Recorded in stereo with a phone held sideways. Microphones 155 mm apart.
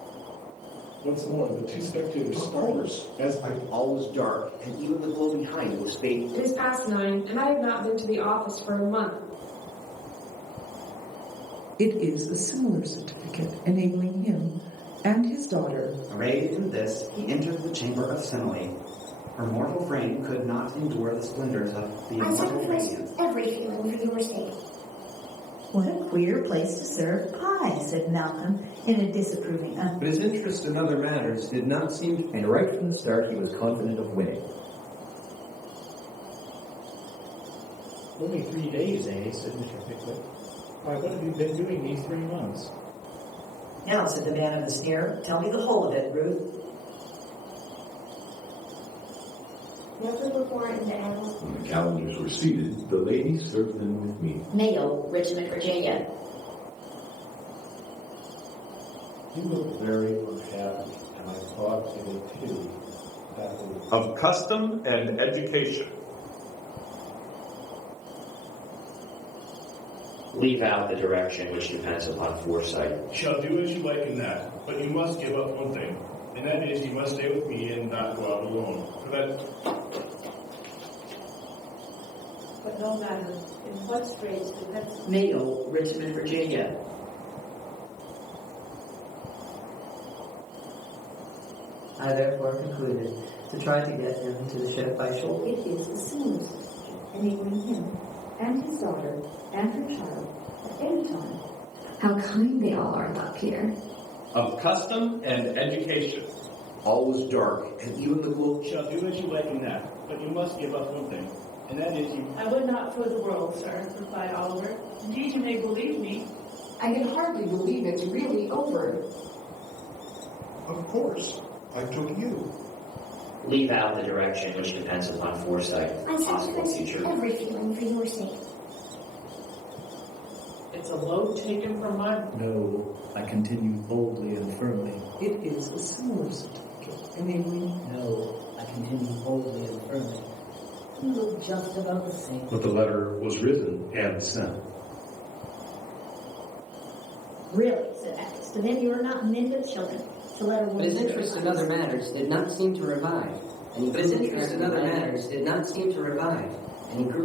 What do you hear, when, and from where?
1.0 s a man speaking: 70° left (ahead or behind), 1.0 m
2.4 s a man speaking: 30° left (ahead or behind), 0.8 m
3.7 s a man speaking: 55° left (ahead or behind), 0.9 m
6.3 s a woman speaking: 35° left (ahead or behind), 1.4 m
11.8 s a woman speaking: 80° right, 0.5 m
16.1 s a man speaking: 20° right (ahead or behind), 0.7 m
22.2 s a woman speaking: 55° right (ahead or behind), 1.0 m
25.7 s a woman speaking: 20° right (ahead or behind), 0.7 m
30.0 s a man speaking: 70° right (ahead or behind), 1.0 m
32.3 s a man speaking: 15° right (ahead or behind), 0.6 m
38.2 s a man speaking: 65° left (ahead or behind), 1.4 m
43.9 s a man speaking: 60° left (ahead or behind), 1.6 m
50.0 s a woman speaking: 70° left (ahead or behind), 0.7 m
51.4 s a man speaking: 30° left (ahead or behind), 1.0 m
54.5 s a woman speaking: 30° left (ahead or behind), 1.2 m
59.3 s a man speaking: 50° left (ahead or behind), 0.9 m
63.9 s a man speaking: 20° left (ahead or behind), 0.5 m
70.3 s a man speaking: 55° left (ahead or behind), 1.3 m
73.1 s a man speaking: 75° left (ahead or behind), 1.1 m
79.3 s running footsteps: 50° left (ahead or behind), 1.7 m; by 81.2 s 5° right (ahead or behind), 1.4 m
82.6 s a woman speaking: 65° left (ahead or behind), 1.2 m
85.0 s a woman speaking: 70° left (ahead or behind), 1.4 m
92.0 s a man speaking: 20° right (ahead or behind), 0.6 m
95.4 s a woman speaking: 65° left (ahead or behind), 1.8 m
102.0 s a woman speaking: 80° right, 0.6 m
104.3 s a man speaking: 80° left, 1.7 m
106.8 s a man speaking: 75° left (ahead or behind), 0.7 m
108.6 s a man speaking: 65° left (ahead or behind), 1.3 m
112.4 s a woman speaking: 50° left (ahead or behind), 1.9 m
116.8 s a woman speaking: 70° left (ahead or behind), 1.8 m
120.7 s a man speaking: 55° left (ahead or behind), 0.7 m
123.4 s a man speaking: 50° left (ahead or behind), 1.8 m
126.0 s a woman speaking: 75° left (ahead or behind), 1.3 m
130.7 s a woman speaking: 40° left (ahead or behind), 1.4 m
132.3 s a man speaking: 80° right, 0.5 m
135.2 s a woman speaking: 70° left (ahead or behind), 0.9 m
137.8 s a man speaking: 65° left (ahead or behind), 1.8 m
142.5 s a man speaking: 80° left, 1.2 m
147.5 s a woman speaking: 45° right (ahead or behind), 0.8 m
150.8 s a man speaking: 30° right (ahead or behind), 0.6 m
153.9 s a man speaking: 75° left (ahead or behind), 1.8 m